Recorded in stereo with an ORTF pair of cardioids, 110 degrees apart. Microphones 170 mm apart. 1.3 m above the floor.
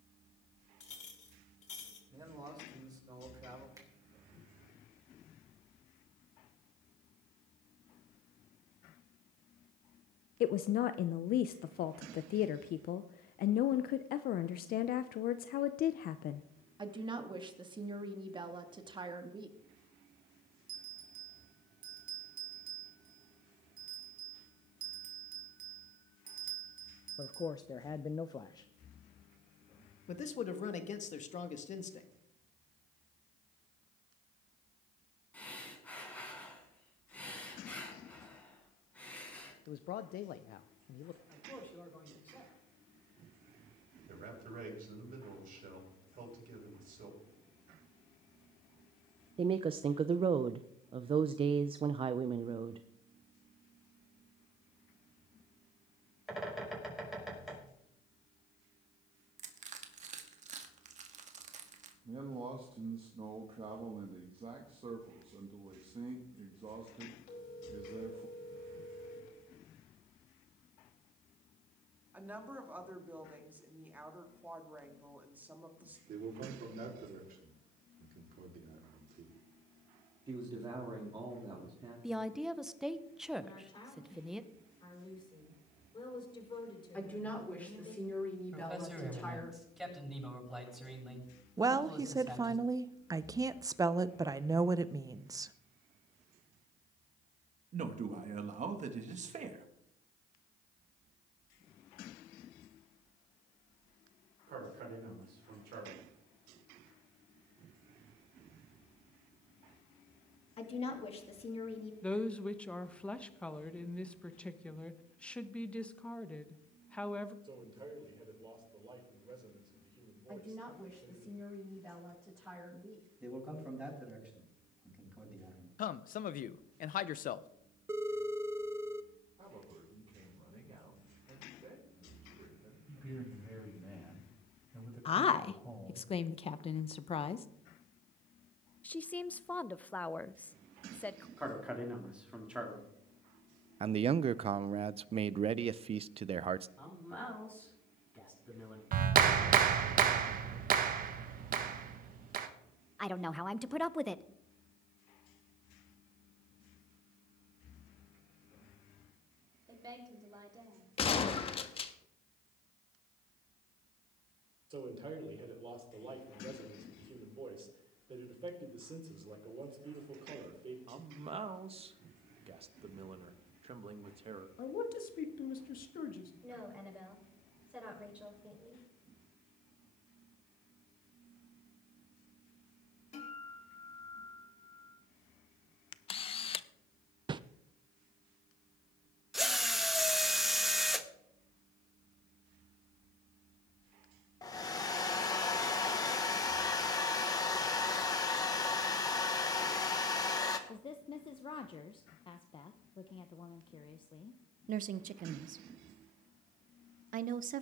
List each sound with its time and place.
0.8 s a clink: 40° left, 6 m
2.1 s a man speaking: 25° right, 6 m
3.8 s a finger snap: 20° right, 3.5 m
10.4 s a woman speaking: 60° left, 0.6 m
16.8 s a woman speaking: 30° right, 2.0 m
20.7 s a bell: 55° right, 2.5 m
27.2 s a man speaking: 25° left, 0.6 m
30.1 s a man speaking: 45° left, 1.7 m
35.3 s breathing: 10° left, 4.5 m
39.7 s a man speaking: 65° left, 0.6 m
41.3 s a man speaking: 10° left, 6 m
44.1 s a man speaking: 55° right, 6.5 m
49.4 s a woman speaking: 35° right, 0.5 m
56.3 s a bird: straight ahead, 6 m
59.4 s crushing: 45° right, 2.0 m
62.0 s a man speaking: 30° right, 1.9 m
67.3 s a phone ringing: 55° left, 6 m
72.1 s a woman speaking: 10° right, 2.5 m
76.1 s a man speaking: 60° right, 4 m
80.3 s a man speaking: 30° right, 3 m
82.0 s a woman speaking: 5° right, 1.0 m
83.4 s a woman speaking: 30° left, 6 m
86.9 s a woman speaking: 10° left, 5 m
88.5 s a man speaking: 5° right, 8.5 m
91.6 s a woman speaking: 20° right, 0.7 m
97.7 s a man speaking: 45° right, 2 m
104.5 s a man speaking: 70° right, 4.5 m
110.6 s a woman speaking: 35° left, 3 m
112.0 s a woman speaking: 5° left, 1.2 m
117.4 s a man speaking: 25° right, 6 m
120.3 s a woman speaking: 5° right, 7 m
123.2 s a man speaking: 5° right, 8.5 m
125.8 s a man speaking: 55° left, 0.8 m
127.9 s a phone ringing: 15° right, 0.8 m
129.4 s a man speaking: 35° right, 5.5 m
132.9 s a man speaking: straight ahead, 6.5 m
135.1 s a woman speaking: 35° left, 0.9 m
138.8 s a woman speaking: 10° left, 0.6 m
141.4 s a man speaking: 5° right, 2.5 m
143.8 s a man speaking: 35° right, 0.5 m
146.8 s a man speaking: 10° left, 7.5 m
148.9 s a clap: 55° right, 1.4 m
153.0 s a woman speaking: straight ahead, 0.6 m
159.7 s a woman speaking: 20° right, 4 m
161.0 s a gunshot: 35° left, 1.4 m
164.7 s a man speaking: 30° right, 4.5 m
170.9 s a man speaking: 35° right, 1.4 m
174.6 s a man speaking: 60° left, 1.9 m
176.4 s a woman speaking: 10° right, 7 m
183.1 s a guitar: 40° left, 3.5 m
185.9 s a camera shutter: 35° left, 0.6 m
187.3 s a whoosh: 30° right, 0.5 m
189.3 s a drill: straight ahead, 1.2 m
194.4 s a hair dryer: 20° left, 1.6 m
200.7 s a woman speaking: 30° left, 0.9 m
204.7 s a woman speaking: 55° right, 0.6 m